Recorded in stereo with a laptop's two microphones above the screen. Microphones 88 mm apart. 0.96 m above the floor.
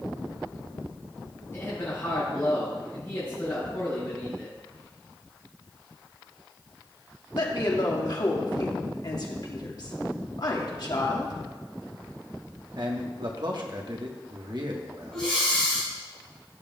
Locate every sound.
1.5 s a man speaking: 30° left (ahead or behind), 4 m
7.3 s a woman speaking: 55° left (ahead or behind), 1.9 m
12.8 s a man speaking: 55° right (ahead or behind), 1.2 m
15.1 s breathing: 5° left (ahead or behind), 4.5 m